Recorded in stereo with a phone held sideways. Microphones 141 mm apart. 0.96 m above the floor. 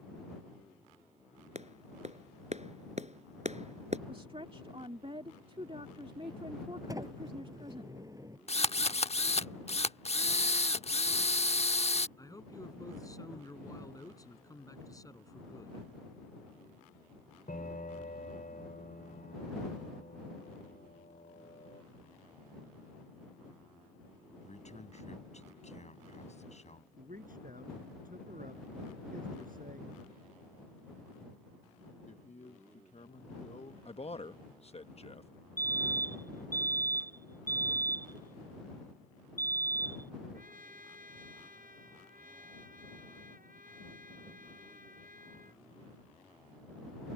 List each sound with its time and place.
1.6 s a clap: 55° right (ahead or behind)
4.1 s a woman speaking: 45° right (ahead or behind)
6.9 s a sliding door: 25° right (ahead or behind)
8.5 s a drill: 50° left (ahead or behind)
12.2 s a man speaking: 25° left (ahead or behind)
17.5 s a piano: 75° left (ahead or behind)
24.4 s a man speaking: 55° left (ahead or behind)
27.0 s a man speaking: 80° right
32.0 s a man speaking: 55° left (ahead or behind)
33.9 s a man speaking: 45° left (ahead or behind)
35.6 s a fire alarm: 20° left (ahead or behind)
40.3 s a trumpet: 85° right